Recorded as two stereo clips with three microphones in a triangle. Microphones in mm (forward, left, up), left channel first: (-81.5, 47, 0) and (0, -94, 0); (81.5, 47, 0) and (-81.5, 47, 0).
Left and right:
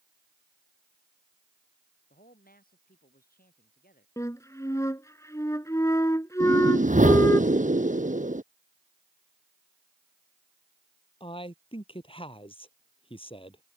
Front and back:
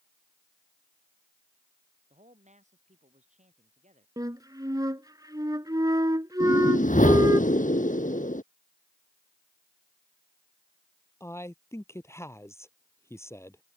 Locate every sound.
2.1 s a man speaking: 140° left
4.2 s a flute: 160° left
6.4 s a whoosh: 30° right
11.2 s a man speaking: 70° left